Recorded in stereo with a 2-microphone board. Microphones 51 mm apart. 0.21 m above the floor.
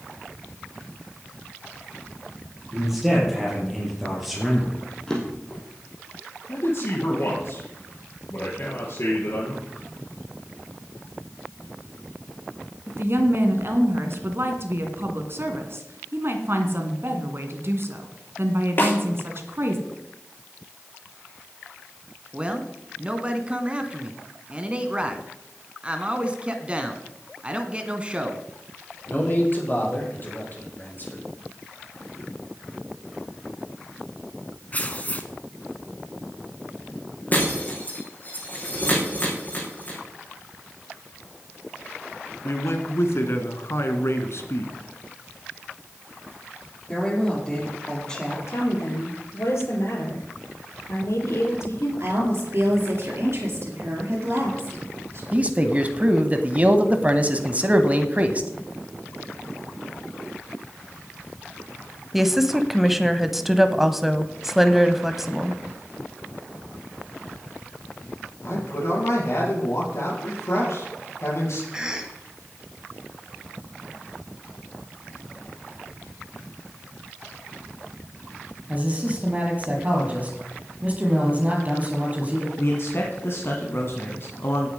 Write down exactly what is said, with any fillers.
instead of having any thought of surrender. I did see her once, but I cannot say that I know. If the young man of Elmhurst would like to be of public service, he might find some better way to do so than by advancing such crazy. Well, nobody come after me, and it ain't right. I'm always kept down. I don't get no show. No need to bother, interrupted Ransford. They went with it at a high rate of speed. Very well, Dick, old chap. Tell me then, what is the matter? I may be able to hear. I almost feel as if your interest in her had lapsed. These figures prove that the yield of the furnace is considerably increased. The assistant commissioner had stood up also, slender and flexible. I put on my hat and walked out refreshed, having... As a systematic psychologist, Mister Mill has not done so much as either. We inspect the studded rosemaries along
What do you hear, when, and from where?
2.7 s a man speaking: 5° right (ahead or behind), 5 m
5.1 s a drawer: 15° left (ahead or behind), 5 m
6.5 s a man speaking: 50° left (ahead or behind), 4.5 m
12.9 s a woman speaking: 55° right (ahead or behind), 2 m
18.8 s a snare drum: 40° left (ahead or behind), 4 m
22.3 s a man speaking: 20° right (ahead or behind), 1.6 m
29.1 s a man speaking: 40° left (ahead or behind), 6 m
34.7 s tearing paper: 30° left (ahead or behind), 1.5 m
37.3 s breaking glass: 35° left (ahead or behind), 5 m
42.4 s a man speaking: 60° left (ahead or behind), 2 m
46.9 s a woman speaking: 15° left (ahead or behind), 7.5 m
48.5 s a woman speaking: 65° left (ahead or behind), 4.5 m
52.0 s a woman speaking: 55° right (ahead or behind), 5.5 m
55.3 s a man speaking: 30° right (ahead or behind), 1.1 m
62.1 s a woman speaking: 5° right (ahead or behind), 1.0 m
68.4 s a man speaking: 60° left (ahead or behind), 6.5 m
71.7 s a cough: 15° right (ahead or behind), 2.5 m
78.7 s a man speaking: 30° right (ahead or behind), 4.5 m
82.6 s a man speaking: 50° left (ahead or behind), 1.9 m